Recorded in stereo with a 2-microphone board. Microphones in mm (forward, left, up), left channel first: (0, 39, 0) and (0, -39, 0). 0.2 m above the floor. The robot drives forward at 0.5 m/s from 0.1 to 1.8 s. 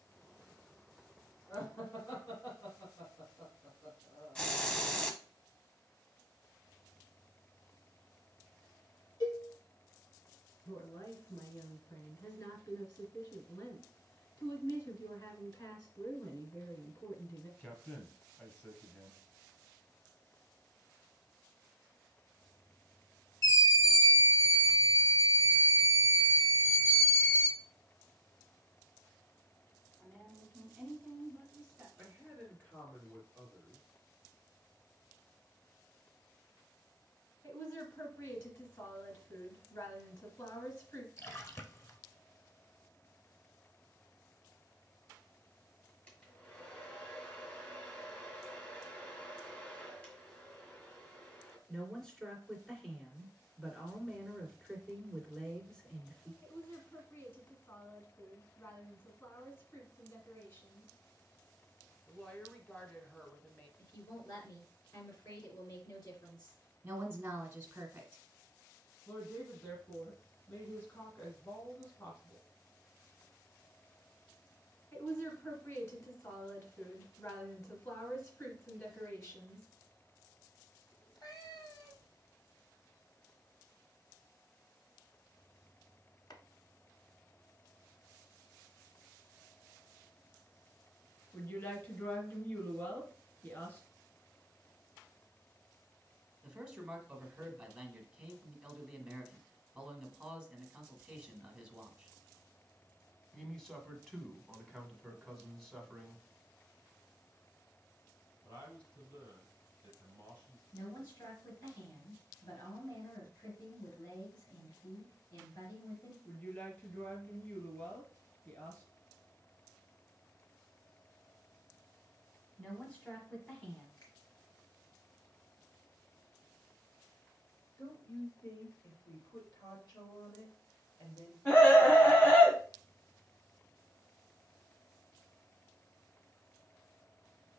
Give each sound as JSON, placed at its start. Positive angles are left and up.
{"t": 1.5, "sound": "laughter", "side_deg": 50, "distance_m": 1.9}
{"t": 4.3, "sound": "a hiss", "side_deg": 20, "distance_m": 0.9}
{"t": 9.2, "sound": "a cowbell", "side_deg": 70, "distance_m": 1.7}
{"t": 10.7, "sound": "a woman speaking", "side_deg": 55, "distance_m": 2.0}
{"t": 17.6, "sound": "a man speaking", "side_deg": 20, "distance_m": 1.0}
{"t": 23.4, "sound": "a scream", "side_deg": 45, "distance_m": 2.5}
{"t": 30.0, "sound": "a woman speaking", "side_deg": -15, "distance_m": 1.4}
{"t": 32.0, "sound": "a man speaking", "side_deg": 20, "distance_m": 2.0}
{"t": 37.4, "sound": "a woman speaking", "side_deg": 50, "distance_m": 1.8}
{"t": 41.2, "sound": "a splash", "side_deg": 40, "distance_m": 0.5}
{"t": 46.1, "sound": "a hair dryer", "side_deg": 25, "distance_m": 1.6}
{"t": 51.7, "sound": "a woman speaking", "side_deg": 10, "distance_m": 2.0}
{"t": 56.4, "sound": "a woman speaking", "side_deg": 35, "distance_m": 1.7}
{"t": 62.1, "sound": "a woman speaking", "side_deg": 20, "distance_m": 1.1}
{"t": 63.8, "sound": "a woman speaking", "side_deg": 60, "distance_m": 3.0}
{"t": 66.8, "sound": "a woman speaking", "side_deg": -20, "distance_m": 1.8}
{"t": 69.1, "sound": "a woman speaking", "side_deg": 35, "distance_m": 1.6}
{"t": 74.9, "sound": "a woman speaking", "side_deg": 45, "distance_m": 1.9}
{"t": 80.9, "sound": "a cat meowing", "side_deg": 60, "distance_m": 1.7}
{"t": 86.3, "sound": "chopping", "side_deg": 70, "distance_m": 0.6}
{"t": 91.3, "sound": "a woman speaking", "side_deg": 30, "distance_m": 1.7}
{"t": 96.4, "sound": "a man speaking", "side_deg": -10, "distance_m": 1.3}
{"t": 103.3, "sound": "a man speaking", "side_deg": 5, "distance_m": 1.3}
{"t": 108.4, "sound": "a man speaking", "side_deg": 70, "distance_m": 3.5}
{"t": 110.7, "sound": "a woman speaking", "side_deg": 65, "distance_m": 3.5}
{"t": 116.2, "sound": "a woman speaking", "side_deg": 30, "distance_m": 1.4}
{"t": 122.6, "sound": "a woman speaking", "side_deg": 15, "distance_m": 1.2}
{"t": 124.0, "sound": "a finger snap", "side_deg": 60, "distance_m": 3.0}
{"t": 127.8, "sound": "a woman speaking", "side_deg": 65, "distance_m": 3.0}
{"t": 131.4, "sound": "a scream", "side_deg": 30, "distance_m": 1.4}